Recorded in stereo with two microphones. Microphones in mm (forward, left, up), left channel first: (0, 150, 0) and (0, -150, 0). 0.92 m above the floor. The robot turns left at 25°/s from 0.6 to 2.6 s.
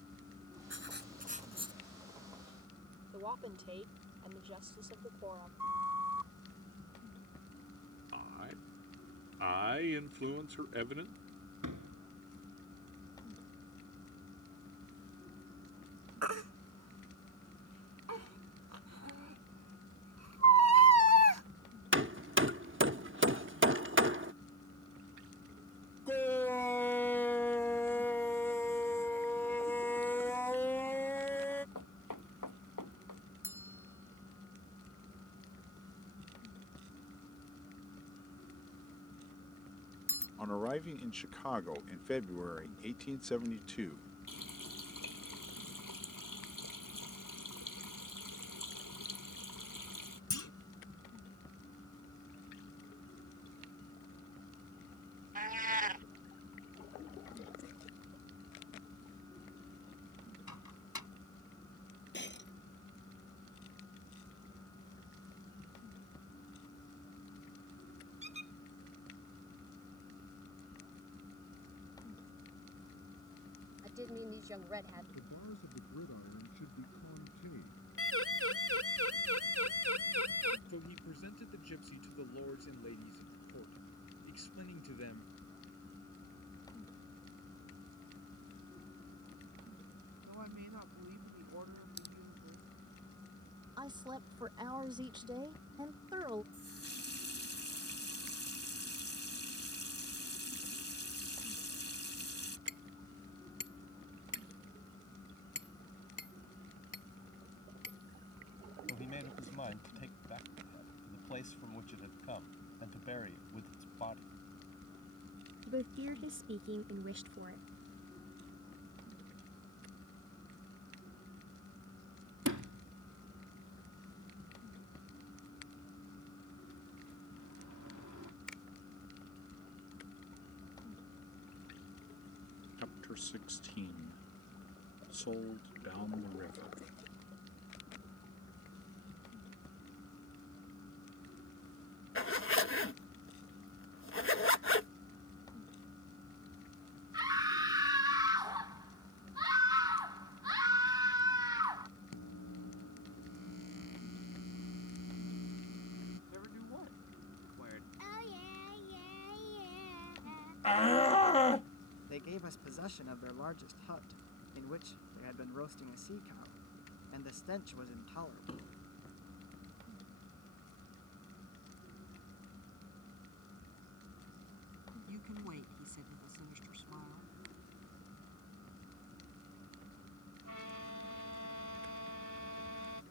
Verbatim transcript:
The wapentake and the justice of the quorum. I, I influence her evidence. On arriving in Chicago in February eighteen seventy-two, didn't mean these young redheads. The bars of the gridiron should be concave. So he presented the gypsy to the lords and ladies of the court, explaining to them, though I may not believe in the order of the universe, I slept for hours each day and thoroughly. He made up his mind to take it back with him to the place from which it had come, and to bury it with its body. He both feared his speaking and wished for it. Chapter sixteen. Sold down the river. They gave us possession of their largest hut, in which they had been roasting a sea cow, and the stench was intolerable. You can wait, he said with a sinister smile.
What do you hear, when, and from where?
0.7 s writing: 40° right (ahead or behind); by 1.8 s 10° right (ahead or behind)
3.1 s a woman speaking: 15° right (ahead or behind)
5.6 s a flute: 5° right (ahead or behind)
8.1 s a man speaking: 35° right (ahead or behind)
11.6 s a door slam: 75° right (ahead or behind)
16.2 s a baby crying: 50° right (ahead or behind)
21.9 s hammering: 40° right (ahead or behind)
26.1 s a shout: 5° left (ahead or behind)
31.8 s footsteps: 70° left (ahead or behind); by 33.2 s 80° left
33.4 s a bell: 5° right (ahead or behind)
40.4 s a man speaking: centre (ahead or behind)
44.3 s a running tap: 85° left
50.3 s a clunk: 70° left (ahead or behind)
55.4 s a cat meowing: 25° right (ahead or behind)
60.5 s a microwave: 65° left (ahead or behind)
62.1 s breaking glass: 35° left (ahead or behind)
68.2 s a squeak: 20° right (ahead or behind)
73.8 s a woman speaking: 10° right (ahead or behind)
75.1 s a man speaking: 70° left (ahead or behind)
78.0 s a siren: 45° left (ahead or behind); by 80.6 s 55° left (ahead or behind)
80.7 s a man speaking: 50° left (ahead or behind)
90.3 s a woman speaking: 70° right (ahead or behind)
92.0 s a pop: 30° left (ahead or behind)
93.8 s a woman speaking: 15° right (ahead or behind)
96.5 s a running tap: 50° right (ahead or behind)
102.7 s hammering: 80° left
108.9 s a man speaking: 25° left (ahead or behind)
115.7 s a woman speaking: 40° right (ahead or behind)
122.5 s a sliding door: 65° right (ahead or behind)
128.5 s a finger snap: 5° left (ahead or behind)
132.8 s a man speaking: 45° left (ahead or behind)
142.2 s a zipper: 40° left (ahead or behind)
147.1 s a scream: 10° right (ahead or behind)
152.1 s a microwave: 85° left
156.3 s a man speaking: 70° left (ahead or behind)
158.0 s singing: 70° left (ahead or behind)
160.6 s a shout: 20° left (ahead or behind)
162.1 s a man speaking: 55° left (ahead or behind)
168.5 s a door slam: 20° left (ahead or behind)
175.1 s a woman speaking: 70° right (ahead or behind)
180.4 s a violin: 55° right (ahead or behind)